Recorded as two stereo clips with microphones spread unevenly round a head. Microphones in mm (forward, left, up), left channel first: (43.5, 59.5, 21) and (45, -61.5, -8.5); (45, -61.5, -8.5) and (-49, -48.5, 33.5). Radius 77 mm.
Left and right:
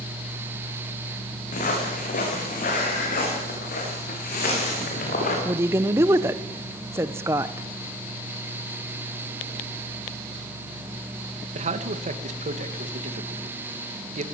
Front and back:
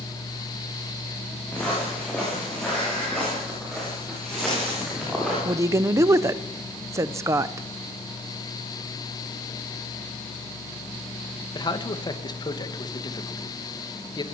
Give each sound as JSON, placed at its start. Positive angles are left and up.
{"t": 1.5, "sound": "footsteps", "azimuth_deg": 80, "distance_m": 9.5}
{"t": 5.5, "sound": "a woman speaking", "azimuth_deg": -170, "distance_m": 0.8}
{"t": 11.6, "sound": "a man speaking", "azimuth_deg": -60, "distance_m": 2.5}